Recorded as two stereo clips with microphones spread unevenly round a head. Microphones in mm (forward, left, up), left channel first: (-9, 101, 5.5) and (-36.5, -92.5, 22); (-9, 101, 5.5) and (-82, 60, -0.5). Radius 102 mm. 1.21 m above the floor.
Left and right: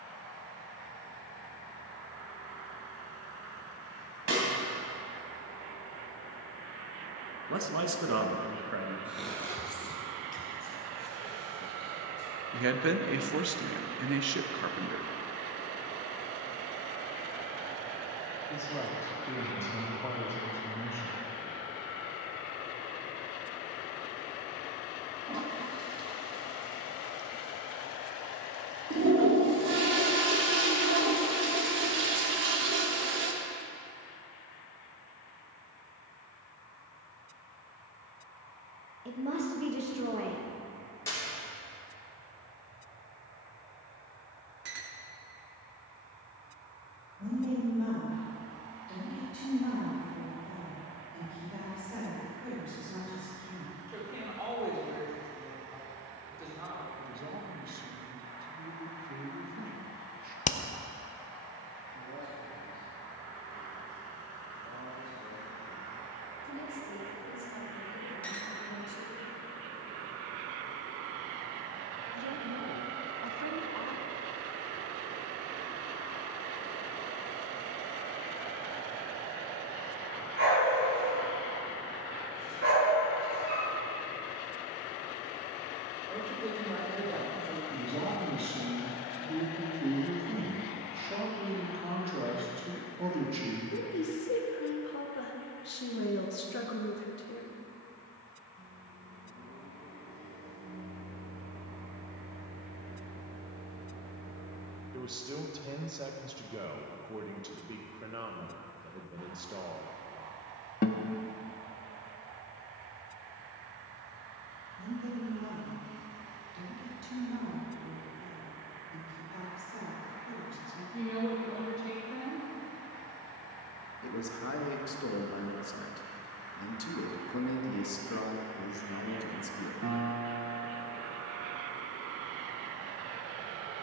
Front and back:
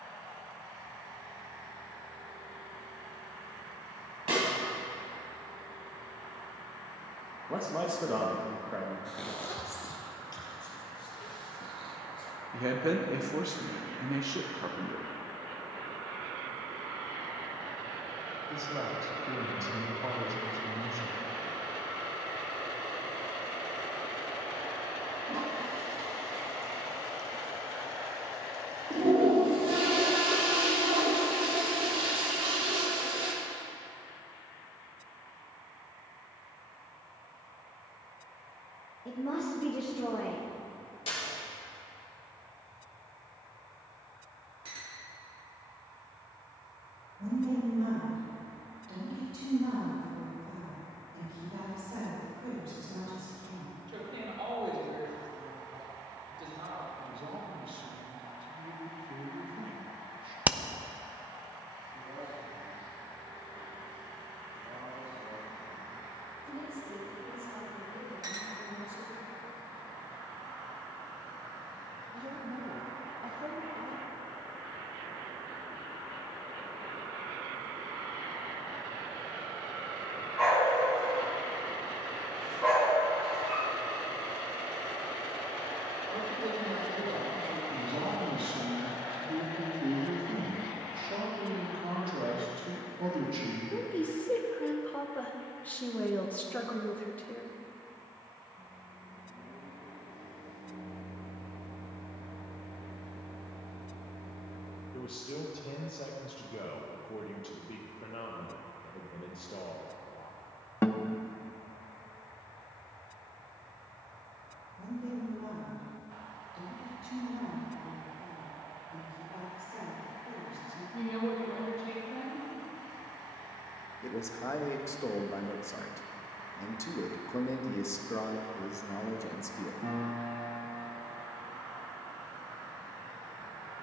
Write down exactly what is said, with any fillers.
What's my speedometer? Crabby. He had been a forceman and a ship carpenter. This route gains many followers explanation. It must be destroyed. One day, remember, don't get too loud before you fly, and keep out of sight of the critters as much as you can. Japan always raises the low bar. It does not oppose all missions to be able to kill revenge. You are surprised. Mars was Japan. The next day, they started again to avenge the betrayal. I don't know. Afraid of what? Archer does not oppose all missions to be able to kill revenge, sharply in contrast to other children. Don't be sick, Grandpapa. She wailed, struggling with her tear. There was still ten seconds to go, according to the big chronometer that had been installed. One thing remember, don't get too loud before you fly, and keep out of sight of the critters as much. You know what you undertake then? It was highly extolled by Mozart, and to it Cornetti ascribed his knowledge and skill.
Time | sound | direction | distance
4.3 | a snare drum | 115° right | 3 m
7.5 | a man speaking | 70° right | 1.1 m
9.1 | footsteps | 45° right | 1.2 m
12.5 | a man speaking | 105° right | 0.8 m
18.5 | a man speaking | 160° left | 2.5 m
25.2 | a toilet flushing | 135° right | 1.2 m
28.9 | a toilet flushing | 115° right | 1.3 m
39.0 | a woman speaking | 40° right | 1.7 m
41.1 | a clap | 5° left | 3.5 m
44.6 | a clink | 120° right | 1.3 m
47.2 | a woman speaking | 150° right | 4.5 m
53.9 | a woman speaking | 175° right | 3 m
57.0 | a man speaking | 140° right | 1.7 m
60.5 | hammering | 135° left | 0.6 m
61.9 | a man speaking | 110° right | 3 m
66.4 | a woman speaking | 105° right | 4.5 m
68.2 | a clink | 165° left | 1.3 m
72.1 | a woman speaking | 100° right | 1.0 m
80.4 | a dog barking | 60° right | 3.5 m
86.1 | a man speaking | straight behind | 4 m
87.7 | a man speaking | 160° right | 1.9 m
93.7 | a woman speaking | 100° left | 1.3 m
98.6 | a microwave | 80° right | 4.5 m
104.9 | a man speaking | 25° right | 1.0 m
110.8 | a guitar | 60° left | 0.7 m
114.8 | a woman speaking | 90° right | 3.5 m
120.9 | a woman speaking | 25° right | 4.5 m
124.0 | a man speaking | 90° left | 1.3 m
129.8 | a piano | 100° right | 1.0 m